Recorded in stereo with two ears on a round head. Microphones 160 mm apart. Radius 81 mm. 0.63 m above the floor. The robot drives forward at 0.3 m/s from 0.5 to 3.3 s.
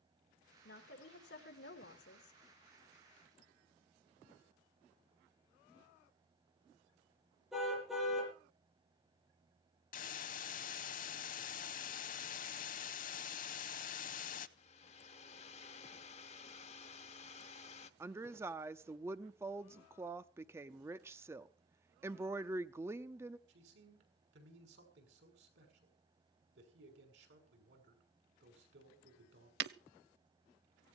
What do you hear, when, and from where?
0.7 s a woman speaking: 65° left (ahead or behind), 2.5 m
7.5 s a car horn: 5° right (ahead or behind), 7.5 m
9.9 s a hiss: 45° left (ahead or behind), 0.6 m
14.6 s a hair dryer: 35° left (ahead or behind), 0.9 m
18.0 s a woman speaking: 15° right (ahead or behind), 0.7 m
23.5 s a man speaking: 65° right (ahead or behind), 6.5 m
29.6 s breaking glass: 60° right (ahead or behind), 0.6 m